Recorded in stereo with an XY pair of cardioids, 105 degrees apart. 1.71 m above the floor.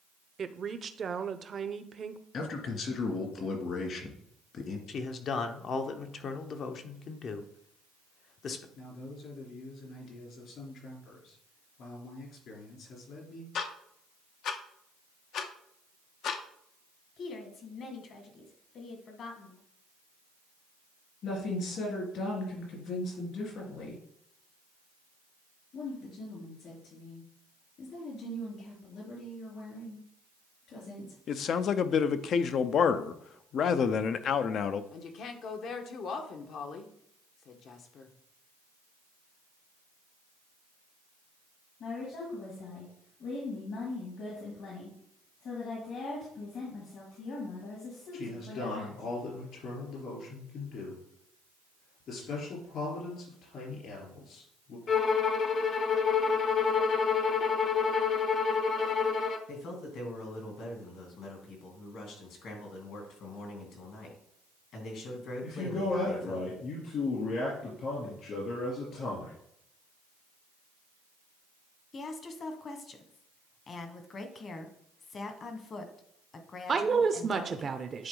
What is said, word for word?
It reached down a tiny pink. After considerable deliberation, the in- she has done all that maternal devotion can do. The sp- now those are the views and ideas of some trappers, while my experience has led me... Peter had seen many tragedies, but he had forgotten them. Nothing said or done can convince them differently. One of the gentlemen said to me, "Is that a genuine cap of liberty you're wearing?" Twas It sounds like a bit of occasional barter, rather than an out-and-out... And you can't go there too often, Polly, said Jasper. My rich uncle has died, leaving me money and goods in plenty, so that I dare to present myself to your mother as a suitor. She has done all that maternal devotion can do. The special providence of tiny animals will... They felt that they were a little better than those meadow people who rushed and scrambled and worked from morning until night, and they showed very plainly... If you go at it right, you two will react upon each other as a tie. He asked herself questions, and with great care, sat on foot, a gradual... I know as much about it as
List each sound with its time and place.
0.4 s a woman speaking: 45° right, 0.8 m
2.3 s a man speaking: 60° left, 2.5 m
4.9 s a man speaking: 55° left, 1.0 m
8.8 s a man speaking: 70° left, 3.5 m
13.6 s ticking: 65° left, 0.8 m
17.2 s a woman speaking: 60° left, 2.0 m
21.2 s a woman speaking: 70° left, 3.5 m
25.7 s a woman speaking: 65° left, 3.5 m
31.3 s a man speaking: 60° left, 0.7 m
34.9 s a woman speaking: 65° left, 1.3 m
41.8 s a woman speaking: 65° left, 2.5 m
48.1 s a man speaking: 65° left, 3.5 m
54.9 s a violin: 50° left, 1.0 m
59.5 s a man speaking: 70° left, 3 m
65.4 s a man speaking: 65° left, 3 m
71.9 s a woman speaking: 45° left, 1.3 m
76.7 s a woman speaking: 40° right, 0.7 m